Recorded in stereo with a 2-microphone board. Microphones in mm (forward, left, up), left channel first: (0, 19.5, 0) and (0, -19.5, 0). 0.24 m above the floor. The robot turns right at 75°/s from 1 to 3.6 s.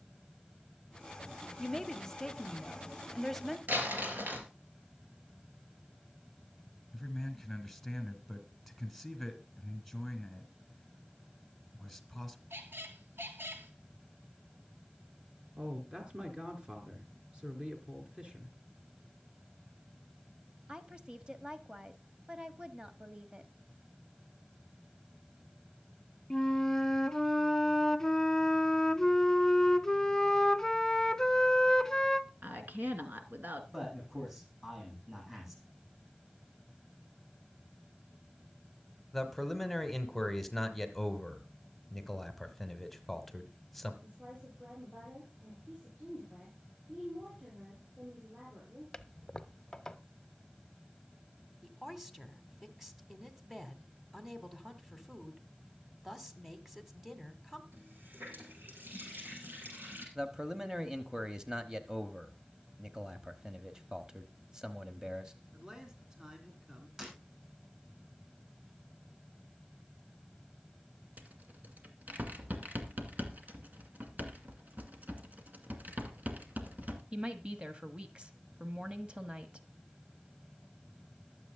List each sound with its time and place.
1.6 s a woman speaking: 10° left (ahead or behind), 1.0 m; by 3.6 s centre (ahead or behind), 1.0 m
3.7 s crumpling: 55° right (ahead or behind), 5 m
6.9 s a man speaking: centre (ahead or behind), 2 m
12.5 s a squeak: 70° right (ahead or behind), 1.6 m
15.6 s a man speaking: 25° right (ahead or behind), 3 m
20.7 s a woman speaking: 25° right (ahead or behind), 1.1 m
26.3 s a flute: 10° left (ahead or behind), 0.5 m
32.4 s a woman speaking: 55° right (ahead or behind), 2.5 m
33.7 s a man speaking: 10° right (ahead or behind), 9 m
39.1 s a man speaking: 5° left (ahead or behind), 1.4 m
44.0 s a woman speaking: 30° right (ahead or behind), 7 m
48.9 s a toilet flushing: 15° left (ahead or behind), 0.8 m
51.6 s a woman speaking: 5° right (ahead or behind), 1.9 m
57.7 s a running tap: 60° right (ahead or behind), 7 m
60.1 s a man speaking: 15° right (ahead or behind), 1.0 m
65.5 s a man speaking: 15° right (ahead or behind), 2 m
67.0 s breaking glass: 15° right (ahead or behind), 7.5 m
71.2 s a rattle: 45° right (ahead or behind), 2 m
77.1 s a woman speaking: 30° right (ahead or behind), 1.1 m